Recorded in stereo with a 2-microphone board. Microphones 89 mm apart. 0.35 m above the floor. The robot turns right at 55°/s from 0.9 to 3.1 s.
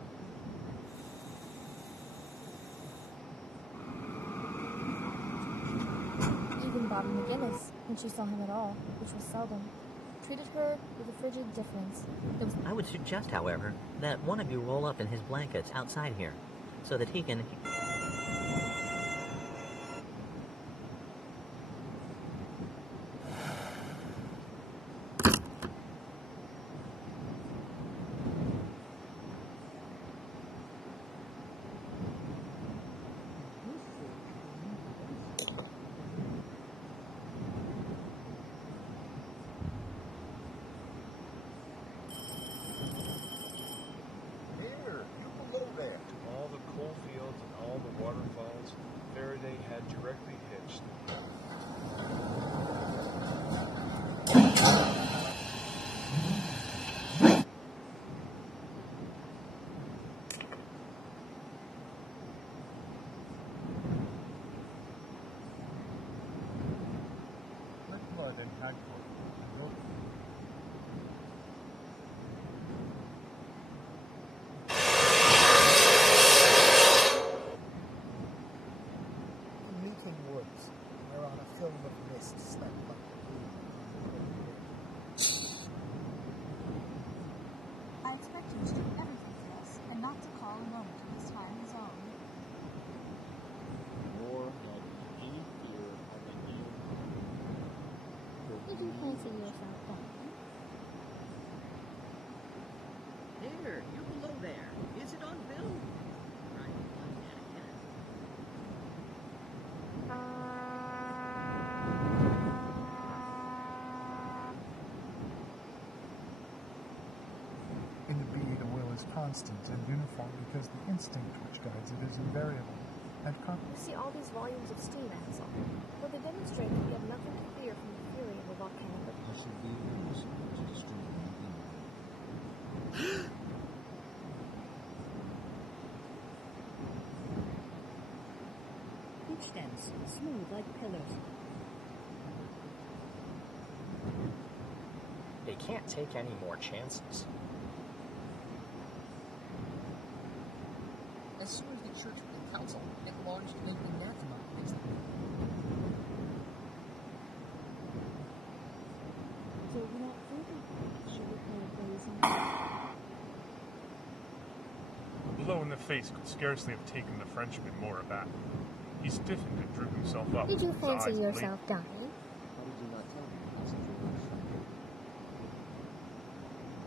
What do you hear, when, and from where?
3.7 s a bell: 25° left (ahead or behind)
6.6 s a woman speaking: 45° right (ahead or behind)
12.7 s a man speaking: 20° left (ahead or behind)
17.6 s a violin: 5° right (ahead or behind)
23.2 s a whoosh: centre (ahead or behind)
25.2 s tearing paper: 30° right (ahead or behind)
33.4 s a man speaking: 25° left (ahead or behind)
35.4 s crushing: 45° left (ahead or behind)
39.5 s an explosion: 35° right (ahead or behind)
42.1 s a phone ringing: 65° right (ahead or behind)
44.6 s a man speaking: 40° left (ahead or behind)
46.1 s a man speaking: 10° right (ahead or behind)
51.1 s a sliding door: 55° right (ahead or behind)
54.3 s a whoosh: 10° left (ahead or behind)
60.3 s crushing: 30° left (ahead or behind)
67.9 s a man speaking: 50° right (ahead or behind)
69.8 s an explosion: 70° right (ahead or behind)
74.7 s a drill: 5° left (ahead or behind)
79.6 s a man speaking: 40° right (ahead or behind)
85.2 s breaking glass: 75° left (ahead or behind)
88.0 s a woman speaking: 45° left (ahead or behind)
94.0 s a man speaking: 70° left (ahead or behind)
98.7 s a woman speaking: 40° left (ahead or behind)
103.4 s a man speaking: 5° right (ahead or behind)
110.1 s a trumpet: 15° left (ahead or behind)
118.1 s a man speaking: 35° left (ahead or behind)
123.7 s a woman speaking: 25° left (ahead or behind)
129.2 s a man speaking: 60° right (ahead or behind)
132.9 s a gasp: centre (ahead or behind)
139.3 s a man speaking: 20° left (ahead or behind)
145.5 s a man speaking: 10° left (ahead or behind)
151.4 s a man speaking: 55° right (ahead or behind)
159.7 s a woman speaking: 70° right (ahead or behind)
162.2 s a clap: 20° right (ahead or behind)
165.3 s a man speaking: 5° right (ahead or behind)
170.5 s a woman speaking: 40° right (ahead or behind)
172.6 s a man speaking: 80° left